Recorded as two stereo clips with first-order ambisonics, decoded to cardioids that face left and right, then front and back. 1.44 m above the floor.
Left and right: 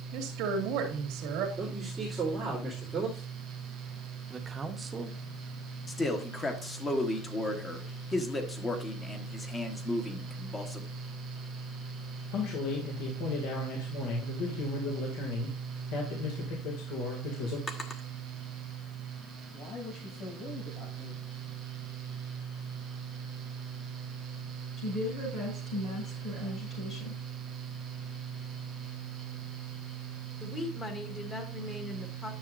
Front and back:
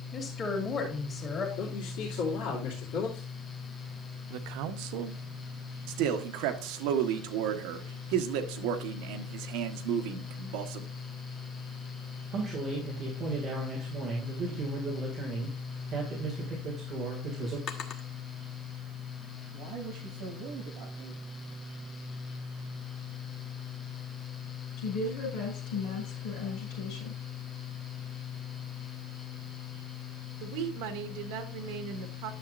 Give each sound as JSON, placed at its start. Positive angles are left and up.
{"t": 0.1, "sound": "a woman speaking", "azimuth_deg": -60, "distance_m": 2.0}
{"t": 1.6, "sound": "a man speaking", "azimuth_deg": -10, "distance_m": 2.5}
{"t": 4.3, "sound": "a man speaking", "azimuth_deg": -160, "distance_m": 0.9}
{"t": 5.9, "sound": "a man speaking", "azimuth_deg": 165, "distance_m": 1.2}
{"t": 12.3, "sound": "a man speaking", "azimuth_deg": 115, "distance_m": 2.0}
{"t": 17.7, "sound": "a drawer", "azimuth_deg": 25, "distance_m": 1.1}
{"t": 19.5, "sound": "a woman speaking", "azimuth_deg": 145, "distance_m": 7.0}
{"t": 24.8, "sound": "a woman speaking", "azimuth_deg": 25, "distance_m": 5.5}
{"t": 30.4, "sound": "a woman speaking", "azimuth_deg": 165, "distance_m": 1.5}